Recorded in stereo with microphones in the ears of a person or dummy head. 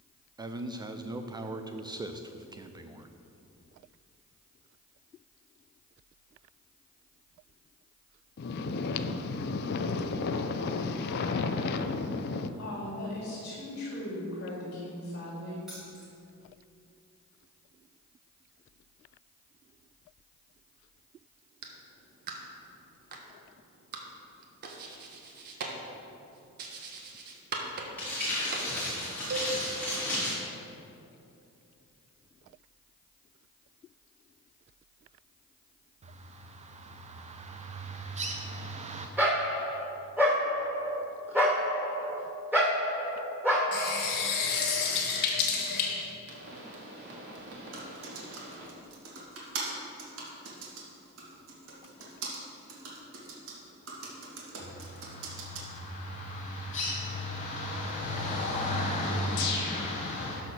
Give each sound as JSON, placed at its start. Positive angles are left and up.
{"t": 0.4, "sound": "a man speaking", "side_deg": -20, "distance_m": 0.5}
{"t": 8.4, "sound": "snoring", "side_deg": 55, "distance_m": 0.6}
{"t": 12.6, "sound": "a woman speaking", "side_deg": 60, "distance_m": 3.0}
{"t": 15.7, "sound": "keys jangling", "side_deg": 0, "distance_m": 2.5}
{"t": 21.6, "sound": "a clap", "side_deg": -55, "distance_m": 1.3}
{"t": 28.0, "sound": "crumpling", "side_deg": 15, "distance_m": 3.5}
{"t": 29.3, "sound": "a cowbell", "side_deg": -55, "distance_m": 1.2}
{"t": 36.0, "sound": "a bird", "side_deg": -30, "distance_m": 0.6}
{"t": 39.2, "sound": "a dog barking", "side_deg": -5, "distance_m": 2.5}
{"t": 43.7, "sound": "a running tap", "side_deg": 55, "distance_m": 1.4}
{"t": 46.3, "sound": "a pop", "side_deg": -60, "distance_m": 2.0}
{"t": 47.7, "sound": "typing on a keyboard", "side_deg": -80, "distance_m": 2.5}
{"t": 54.6, "sound": "a bird", "side_deg": 45, "distance_m": 1.5}
{"t": 59.4, "sound": "a whoosh", "side_deg": 60, "distance_m": 1.4}